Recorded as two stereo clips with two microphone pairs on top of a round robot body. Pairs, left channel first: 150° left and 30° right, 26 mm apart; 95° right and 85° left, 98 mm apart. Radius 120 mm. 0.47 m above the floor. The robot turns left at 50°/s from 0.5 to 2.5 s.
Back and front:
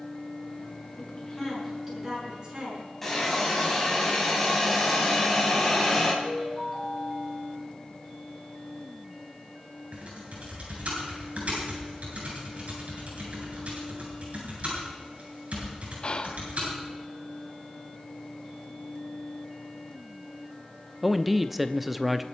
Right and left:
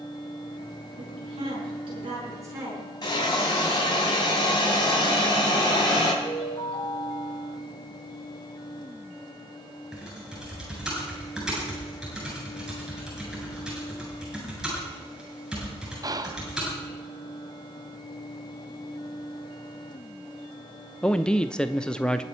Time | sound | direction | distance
1.0 | a woman speaking | 100° left | 8 m
3.0 | a hiss | 135° right | 4 m
6.2 | a ringtone | 120° right | 4.5 m
9.9 | typing on a keyboard | straight ahead | 8 m
16.0 | whispering | 130° left | 1.3 m
21.0 | a man speaking | 115° right | 0.7 m